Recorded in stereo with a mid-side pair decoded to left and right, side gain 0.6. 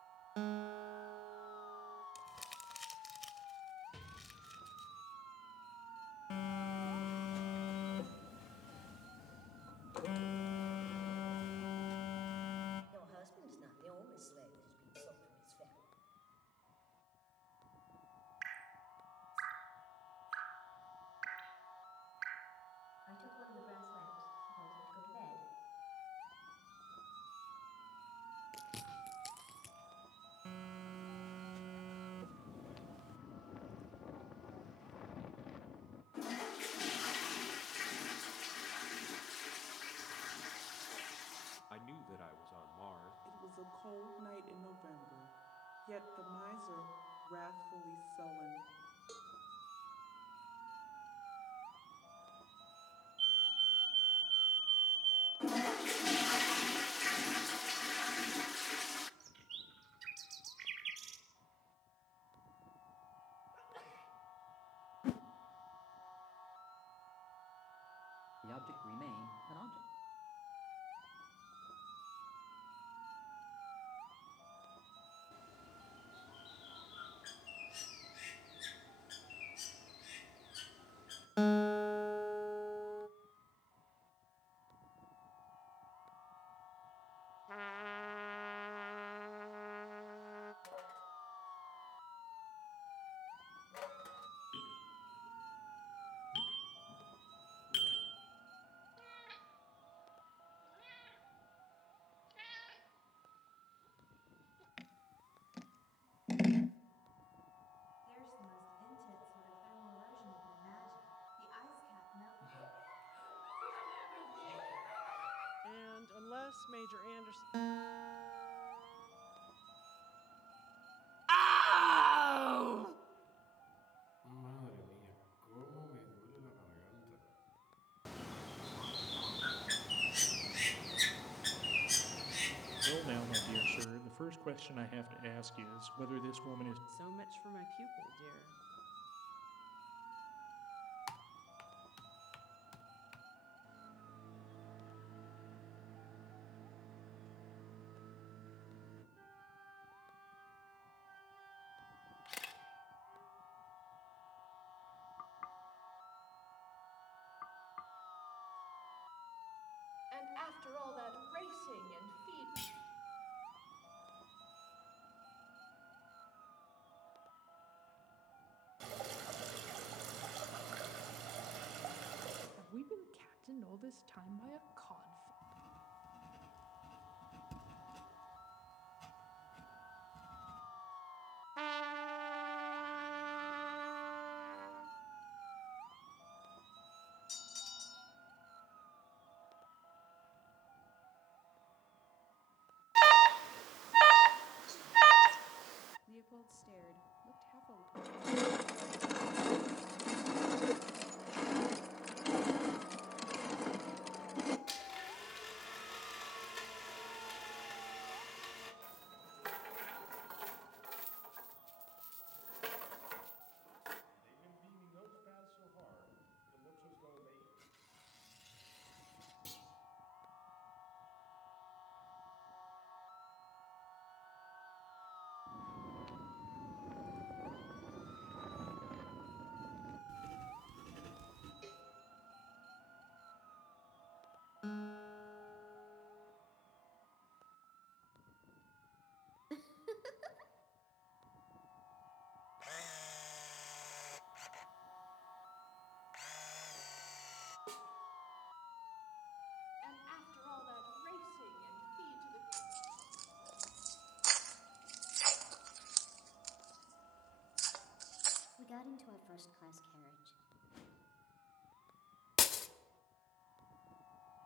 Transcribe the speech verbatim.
Your husband's not the only slave that has been sold from his family. I took one of the brass lamps. Suppose we should go to bed. I knew that I was on Mars. It was a cold night in November, yet the miser wrathfully sullen. The object remained an object. And unless Major Anderson... ¡Au! Madre mía, cómo me duele la garganta. Well now, my dear sir, the first question I have to ask you is whether this woman is... So much for my pupil, dear. And after all that racing and feeding... Have we been captained all this time by a codfish? Leopold stared, looked half open. They've been beaming those paths so hard, it looks as though they... And after all that racing and feed to the... We got into our first-class carriage.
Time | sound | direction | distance
0.4 | a guitar | 60° right | 0.8 m
2.1 | crumpling | 15° left | 2.5 m
3.9 | an explosion | 5° left | 1.3 m
6.3 | a phone buzzing | 60° left | 2.5 m
12.9 | a woman speaking | 30° right | 6.5 m
14.9 | a cowbell | 35° left | 3 m
18.4 | dripping | 55° right | 2.0 m
23.1 | a woman speaking | 60° left | 9.5 m
28.5 | chewing | 20° left | 7.5 m
30.4 | a phone buzzing | 45° right | 0.6 m
32.2 | snoring | 45° left | 1.3 m
36.1 | a toilet flushing | 40° left | 1.3 m
41.7 | a man speaking | 25° left | 1.9 m
43.2 | a woman speaking | 35° right | 3.5 m
49.1 | a cowbell | 10° right | 1.6 m
53.2 | a fire alarm | 45° right | 4.5 m
55.4 | a toilet flushing | 15° left | 1.1 m
59.2 | a bird | 45° right | 4.5 m
63.5 | a sneeze | 5° right | 5.5 m
65.0 | a whoosh | 60° left | 0.5 m
68.4 | a man speaking | straight ahead | 2 m
75.3 | a bird | 60° left | 2.5 m
81.4 | a guitar | 5° left | 0.9 m
87.5 | a trumpet | 5° left | 0.6 m
90.6 | dishes clattering | 50° left | 1.1 m
94.5 | a bell | 65° left | 9 m
99.0 | a cat meowing | 15° right | 1.9 m
104.8 | scissors | 10° left | 0.6 m
108.1 | a woman speaking | 40° left | 8.5 m
112.4 | a giggle | 40° left | 5.5 m
115.6 | a woman speaking | 5° left | 0.7 m
117.5 | a guitar | 60° right | 1.0 m
121.3 | a scream | 40° right | 1.2 m
124.2 | a cough | 35° left | 8.5 m
128.1 | a bird | 5° left | 0.6 m
132.8 | a man speaking | 50° right | 1.7 m
136.9 | a woman speaking | 65° right | 1.5 m
141.1 | typing on a keyboard | 40° left | 0.7 m
143.6 | a microwave | 50° right | 1.1 m
149.2 | a flute | 30° right | 5.5 m
152.2 | a camera shutter | 30° left | 2 m
155.2 | knocking | 60° left | 0.5 m
160.1 | a woman speaking | 25° right | 4.5 m
162.6 | a clunk | 15° left | 3.5 m
168.8 | dripping | 60° right | 5 m
172.6 | a woman speaking | 50° right | 1.5 m
175.4 | writing | 20° right | 5 m
181.6 | a trumpet | 45° right | 1.2 m
187.3 | a bell | 35° left | 1.4 m
192.9 | an alarm | 55° right | 0.5 m
196.1 | a woman speaking | 15° left | 1.9 m
197.9 | crushing | 10° left | 1.2 m
204.7 | a blender | 20° left | 3.5 m
208.8 | a rattle | 20° right | 1.2 m
214.1 | a man speaking | 60° right | 6 m
217.6 | tearing paper | straight ahead | 6 m
219.4 | a clunk | 5° left | 4 m
225.5 | snoring | 30° right | 1.7 m
230.1 | writing | 60° right | 4 m
231.6 | a cowbell | 25° right | 3.5 m
234.6 | a guitar | 15° left | 3.5 m
239.5 | a giggle | 20° right | 1.9 m
242.6 | a camera shutter | 35° left | 0.6 m
247.7 | a snare drum | 70° right | 2.5 m
249.8 | a woman speaking | 70° left | 4.5 m
252.5 | tearing paper | 60° right | 1.5 m
258.6 | a woman speaking | 50° left | 2.5 m
260.7 | a whoosh | 50° left | 2.5 m
262.4 | breaking glass | 45° left | 1.4 m